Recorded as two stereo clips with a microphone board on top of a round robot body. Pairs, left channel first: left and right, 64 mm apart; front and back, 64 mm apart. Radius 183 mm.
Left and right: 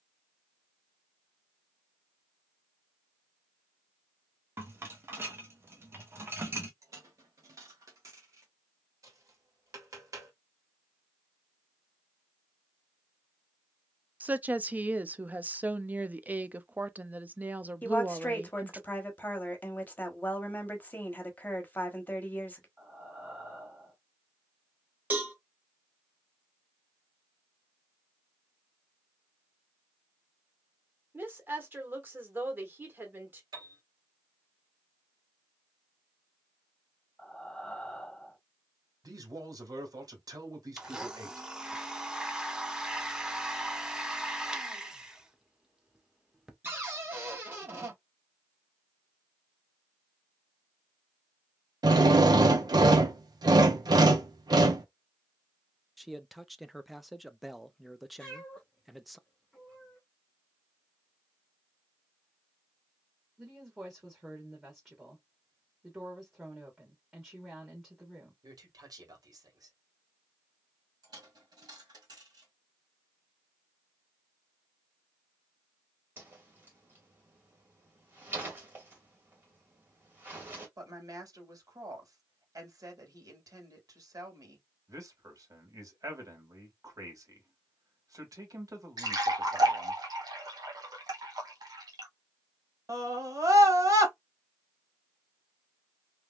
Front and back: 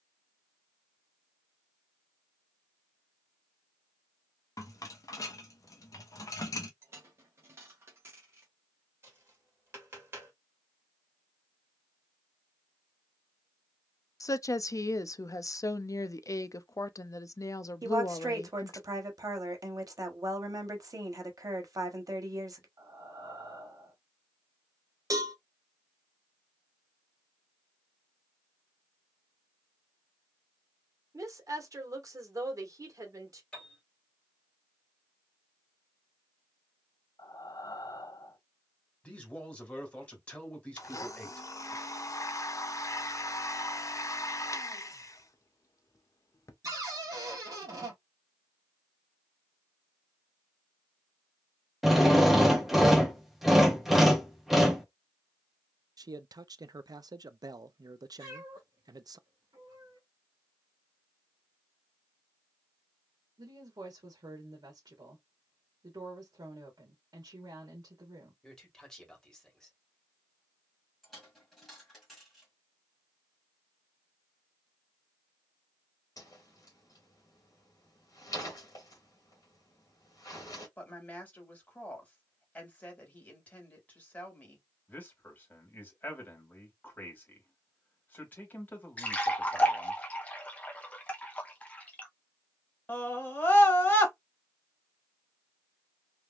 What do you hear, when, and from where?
4.6 s a rattle: 35° right, 0.8 m
6.8 s a dropped coin: 130° right, 0.6 m
9.0 s tapping: 130° right, 1.7 m
14.2 s a woman speaking: 25° right, 0.6 m
17.8 s a woman speaking: 155° left, 1.2 m
22.8 s breathing: 160° right, 1.6 m
25.1 s a cowbell: 155° right, 2 m
31.1 s a woman speaking: 145° right, 1.7 m
33.5 s a piano: 75° right, 2 m
37.2 s breathing: 10° left, 1.2 m
39.0 s a man speaking: 70° right, 2.5 m
40.8 s a blender: 10° right, 1.0 m
46.6 s a cupboard door: 150° right, 1.4 m
51.8 s a drill: 95° right, 0.8 m
56.0 s a man speaking: straight behind, 0.5 m
58.2 s a cat meowing: 170° left, 0.9 m
63.4 s a woman speaking: 165° right, 1.4 m
68.4 s a man speaking: 80° right, 2 m
71.0 s a dropped coin: 85° right, 1.6 m
76.2 s a whoosh: 30° right, 1.7 m
80.8 s a woman speaking: 65° right, 2 m
84.9 s a man speaking: 65° right, 2 m
89.0 s a splash: 70° right, 0.6 m
92.9 s a scream: 60° right, 1.9 m